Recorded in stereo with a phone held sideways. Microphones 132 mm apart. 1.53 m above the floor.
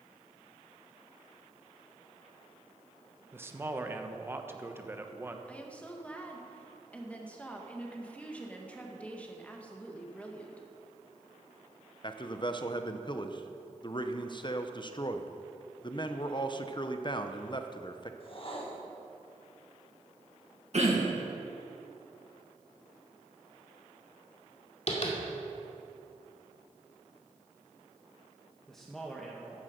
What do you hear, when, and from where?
3.3 s a man speaking: 15° right (ahead or behind), 1.0 m
5.5 s a woman speaking: 10° left (ahead or behind), 1.8 m
12.0 s a man speaking: 35° left (ahead or behind), 0.9 m
18.2 s a whoosh: 45° left (ahead or behind), 1.7 m
20.7 s throat clearing: 55° right (ahead or behind), 1.8 m
24.9 s tapping: 55° left (ahead or behind), 2 m
28.7 s a man speaking: 5° left (ahead or behind), 1.2 m